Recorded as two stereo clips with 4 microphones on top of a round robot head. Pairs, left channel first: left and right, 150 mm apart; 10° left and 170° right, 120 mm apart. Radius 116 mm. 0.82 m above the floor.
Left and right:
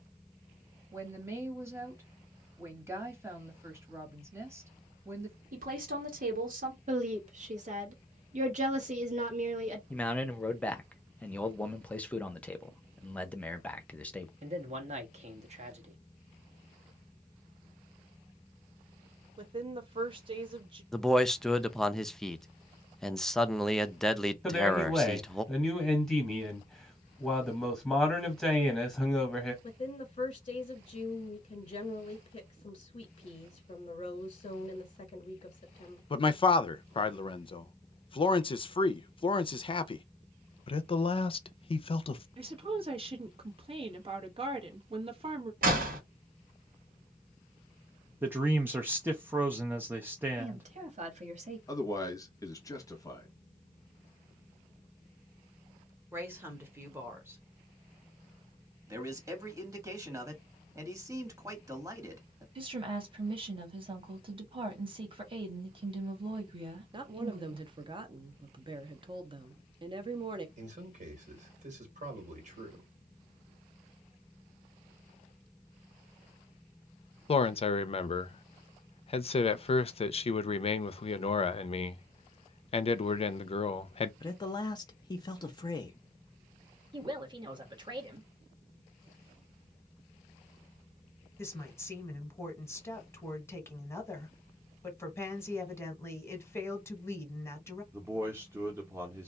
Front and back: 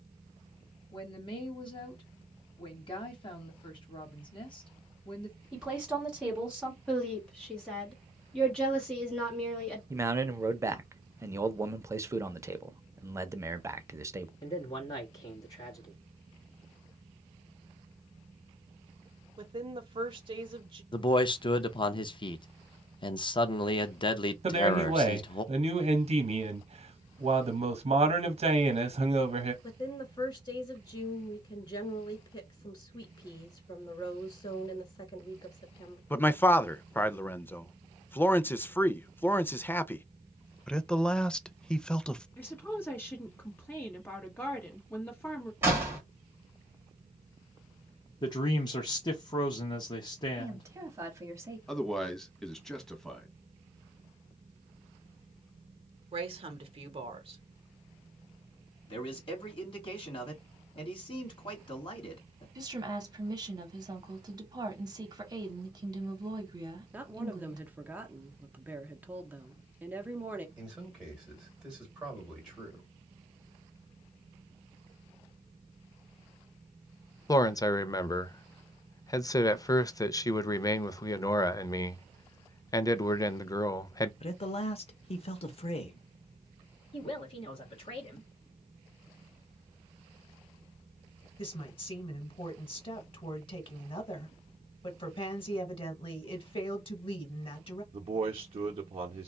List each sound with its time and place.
0.9 s a woman speaking: 20° right, 1.5 m
5.5 s a woman speaking: 85° right, 1.3 m
6.9 s a woman speaking: 75° right, 1.1 m
9.9 s a man speaking: 160° left, 0.7 m
14.4 s a man speaking: 50° right, 1.2 m
19.4 s a woman speaking: 135° right, 0.9 m
20.9 s a man speaking: 5° left, 0.5 m
24.4 s a man speaking: 175° left, 0.9 m
29.6 s a woman speaking: 50° left, 1.2 m
36.1 s a man speaking: 70° left, 0.5 m
40.7 s a man speaking: 90° left, 0.5 m
42.4 s a woman speaking: 60° right, 1.2 m
45.6 s a door slam: 100° right, 1.2 m
48.2 s a man speaking: 20° right, 0.7 m
50.4 s a woman speaking: 110° right, 1.4 m
51.7 s a man speaking: 90° left, 1.0 m
56.1 s a woman speaking: 160° right, 0.8 m
58.9 s a man speaking: 25° right, 1.6 m
62.5 s a woman speaking: 130° right, 1.1 m
66.9 s a woman speaking: 105° right, 0.8 m
70.6 s a man speaking: 90° right, 1.6 m
77.3 s a man speaking: 60° left, 0.5 m
84.2 s a man speaking: 30° left, 0.7 m
86.9 s a woman speaking: 30° right, 1.2 m
91.4 s a woman speaking: 25° left, 1.3 m
97.9 s a man speaking: 160° right, 0.7 m